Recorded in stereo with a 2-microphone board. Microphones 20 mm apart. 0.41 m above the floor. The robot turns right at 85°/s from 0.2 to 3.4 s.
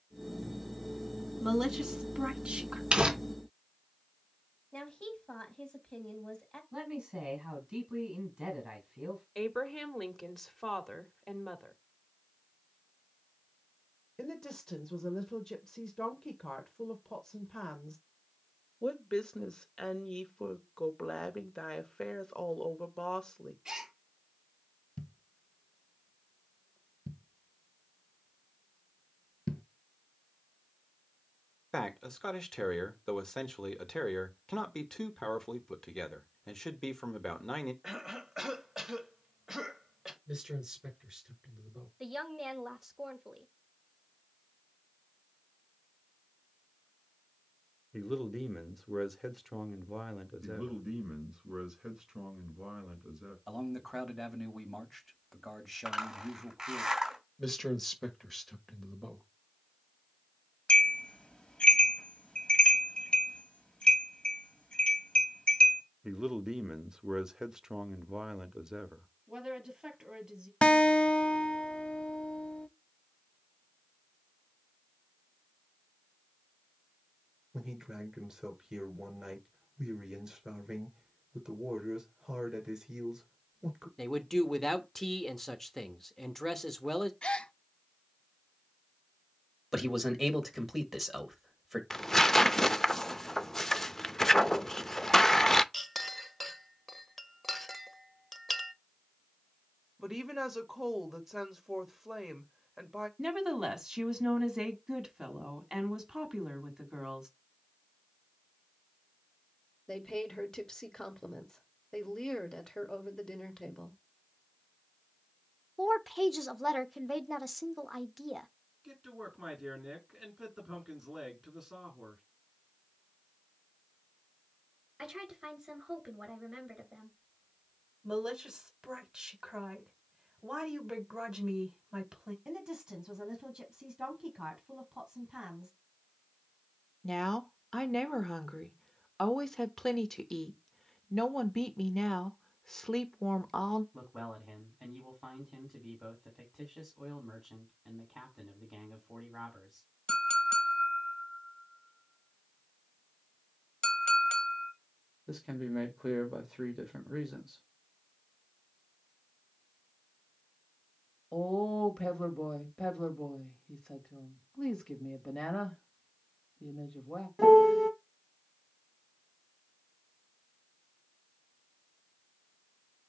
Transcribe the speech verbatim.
Malicious Sprite Shaker. Now he thought his opinion was equitable. Let me say how deeply indebted I feel. Abraham Lincoln's father and mother. In the distance was a little gypsy's donkey cart full of pots and pans. What business an ye for go blabbing thy affairs all over Bosley? In fact, a Scottish Terrier, though essentially a terrier, cannot be too powerfully put together, and should be from about nine inches. Mister Inspector stepped into the boat. The young man laughed scornfully. The little demons were as headstrong and violent as the ever. The little demons were as headstrong and violent as ever. Along the crowded avenue we marched, the guards showing unusual cruelty. Mister Inspector stepped into the boat. The little demons were as headstrong and violent as ever. Whether a defect or a disease. When he dragged himself here one night, weary and starving, with the warders hard at his heels, what could... They would do without tea and such things, and dress as well as... But he was unable to complete this oath, for... But even as a coal that sends forth flame, and by... Nevertheless, she was known as a good fellow, and was popular with the girls. They paid her tipsy compliments. They leered at her over the dinner table. Four pages of letter conveyed not a single idea. Get to work, my dear Nick, and fit the pumpkin's leg to the sawhorse. I tried to find some hope in what I remembered of them. Malicious sprite, she cried. Why do you begrudge me my plate? In the distance was a little gypsy's donkey cart full of pots and pans. Now, I never hungry. Always have plenty to eat. No one beat me now. Sleep warm all. Look well at him, and you will find him to be both the fictitious oil merchant and the captain of the gang of forty robbers. This can be made clear by three different reasons. Oh, peddler boy, peddler boy, he said to him, please give me a banana. The image of wax.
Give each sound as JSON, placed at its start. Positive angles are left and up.
{"t": 1.4, "sound": "a woman speaking", "azimuth_deg": -175, "distance_m": 3.0}
{"t": 2.9, "sound": "crumpling", "side_deg": -70, "distance_m": 2.5}
{"t": 4.7, "sound": "a woman speaking", "side_deg": 60, "distance_m": 2.5}
{"t": 6.7, "sound": "a man speaking", "side_deg": -40, "distance_m": 3.0}
{"t": 9.3, "sound": "a woman speaking", "side_deg": 20, "distance_m": 1.2}
{"t": 14.2, "sound": "a woman speaking", "side_deg": 35, "distance_m": 1.2}
{"t": 18.8, "sound": "a woman speaking", "side_deg": 40, "distance_m": 1.1}
{"t": 23.6, "sound": "a gasp", "side_deg": -25, "distance_m": 2.5}
{"t": 25.0, "sound": "a thud", "side_deg": 60, "distance_m": 1.1}
{"t": 31.7, "sound": "a man speaking", "side_deg": 30, "distance_m": 1.1}
{"t": 37.8, "sound": "a cough", "side_deg": -15, "distance_m": 2.0}
{"t": 40.3, "sound": "a man speaking", "side_deg": -30, "distance_m": 5.5}
{"t": 42.0, "sound": "a woman speaking", "side_deg": -5, "distance_m": 1.0}
{"t": 47.9, "sound": "a man speaking", "side_deg": 5, "distance_m": 1.0}
{"t": 50.4, "sound": "a man speaking", "side_deg": -30, "distance_m": 4.0}
{"t": 53.5, "sound": "a man speaking", "side_deg": 5, "distance_m": 2.0}
{"t": 55.9, "sound": "a zipper", "side_deg": -25, "distance_m": 3.5}
{"t": 57.4, "sound": "a man speaking", "side_deg": 15, "distance_m": 1.7}
{"t": 60.7, "sound": "a bell", "side_deg": 65, "distance_m": 2.0}
{"t": 66.0, "sound": "a man speaking", "side_deg": -30, "distance_m": 0.9}
{"t": 69.3, "sound": "a woman speaking", "side_deg": -45, "distance_m": 4.0}
{"t": 70.6, "sound": "a guitar", "side_deg": 70, "distance_m": 0.6}
{"t": 77.5, "sound": "a man speaking", "side_deg": -25, "distance_m": 5.0}
{"t": 84.0, "sound": "a man speaking", "side_deg": 20, "distance_m": 1.0}
{"t": 87.2, "sound": "a gasp", "side_deg": 60, "distance_m": 0.6}
{"t": 89.7, "sound": "a man speaking", "side_deg": -5, "distance_m": 1.9}
{"t": 91.9, "sound": "tearing paper", "side_deg": 20, "distance_m": 0.6}
{"t": 95.7, "sound": "a clink", "side_deg": 5, "distance_m": 0.7}
{"t": 100.0, "sound": "a woman speaking", "side_deg": -10, "distance_m": 1.4}
{"t": 103.2, "sound": "a woman speaking", "side_deg": -20, "distance_m": 3.0}
{"t": 109.9, "sound": "a woman speaking", "side_deg": 35, "distance_m": 1.6}
{"t": 115.8, "sound": "a woman speaking", "side_deg": 0, "distance_m": 0.8}
{"t": 118.8, "sound": "a man speaking", "side_deg": -15, "distance_m": 4.5}
{"t": 125.0, "sound": "a woman speaking", "side_deg": -30, "distance_m": 5.5}
{"t": 128.0, "sound": "a woman speaking", "side_deg": -35, "distance_m": 2.5}
{"t": 132.4, "sound": "a woman speaking", "side_deg": -40, "distance_m": 3.0}
{"t": 137.0, "sound": "a woman speaking", "side_deg": 20, "distance_m": 0.9}
{"t": 143.9, "sound": "a man speaking", "side_deg": -5, "distance_m": 3.0}
{"t": 150.1, "sound": "a clink", "side_deg": 60, "distance_m": 1.6}
{"t": 155.3, "sound": "a man speaking", "side_deg": -15, "distance_m": 1.4}
{"t": 161.3, "sound": "a woman speaking", "side_deg": 55, "distance_m": 2.0}
{"t": 167.4, "sound": "a piano", "side_deg": 10, "distance_m": 1.6}